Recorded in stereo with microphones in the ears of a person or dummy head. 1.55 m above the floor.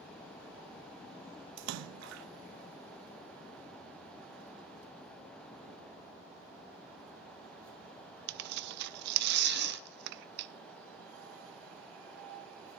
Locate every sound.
1.6 s a splash: 70° right (ahead or behind), 0.6 m
8.3 s tearing paper: 65° right (ahead or behind), 0.8 m